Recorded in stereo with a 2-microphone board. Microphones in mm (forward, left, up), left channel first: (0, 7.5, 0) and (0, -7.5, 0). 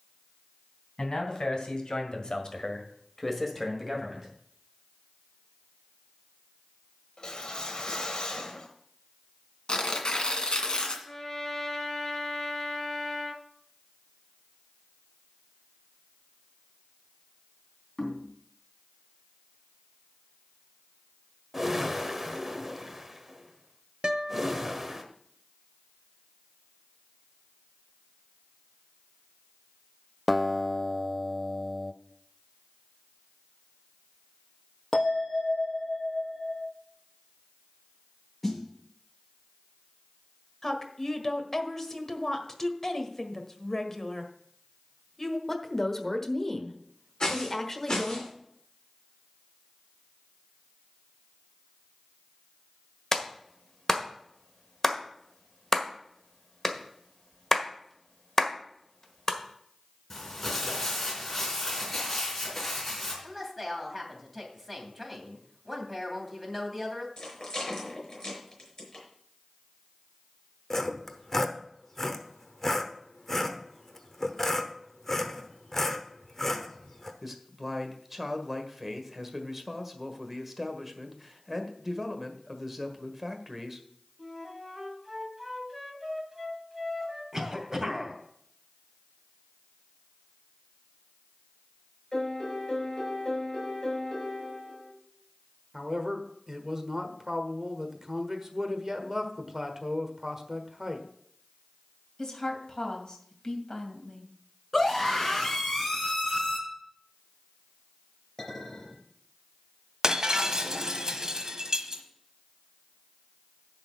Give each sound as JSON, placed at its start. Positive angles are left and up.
{"t": 1.0, "sound": "a man speaking", "side_deg": 60, "distance_m": 3.0}
{"t": 7.2, "sound": "a whoosh", "side_deg": 55, "distance_m": 1.5}
{"t": 9.7, "sound": "tearing paper", "side_deg": 50, "distance_m": 1.9}
{"t": 11.1, "sound": "a trumpet", "side_deg": 25, "distance_m": 2.0}
{"t": 18.0, "sound": "knocking", "side_deg": 40, "distance_m": 3.0}
{"t": 21.5, "sound": "a whoosh", "side_deg": -15, "distance_m": 1.0}
{"t": 24.0, "sound": "a guitar", "side_deg": -65, "distance_m": 0.9}
{"t": 30.3, "sound": "a guitar", "side_deg": -10, "distance_m": 0.5}
{"t": 34.9, "sound": "a bell", "side_deg": 20, "distance_m": 3.0}
{"t": 38.4, "sound": "a snare drum", "side_deg": 15, "distance_m": 4.0}
{"t": 40.6, "sound": "a woman speaking", "side_deg": 20, "distance_m": 1.4}
{"t": 45.5, "sound": "a woman speaking", "side_deg": 20, "distance_m": 1.1}
{"t": 47.2, "sound": "footsteps", "side_deg": 40, "distance_m": 4.5}
{"t": 53.1, "sound": "a clap", "side_deg": 20, "distance_m": 1.5}
{"t": 60.1, "sound": "crumpling", "side_deg": 15, "distance_m": 4.5}
{"t": 63.2, "sound": "a woman speaking", "side_deg": -10, "distance_m": 2.5}
{"t": 67.2, "sound": "a rattle", "side_deg": 45, "distance_m": 5.0}
{"t": 70.7, "sound": "sawing", "side_deg": 25, "distance_m": 0.9}
{"t": 77.2, "sound": "a man speaking", "side_deg": -15, "distance_m": 1.5}
{"t": 84.2, "sound": "a flute", "side_deg": -10, "distance_m": 2.5}
{"t": 87.3, "sound": "a cough", "side_deg": -25, "distance_m": 2.5}
{"t": 92.1, "sound": "a piano", "side_deg": 40, "distance_m": 5.5}
{"t": 95.7, "sound": "a man speaking", "side_deg": -30, "distance_m": 1.4}
{"t": 102.2, "sound": "a woman speaking", "side_deg": 40, "distance_m": 2.5}
{"t": 104.7, "sound": "a scream", "side_deg": 10, "distance_m": 5.0}
{"t": 108.4, "sound": "a clink", "side_deg": 40, "distance_m": 5.5}
{"t": 110.0, "sound": "breaking glass", "side_deg": -45, "distance_m": 1.0}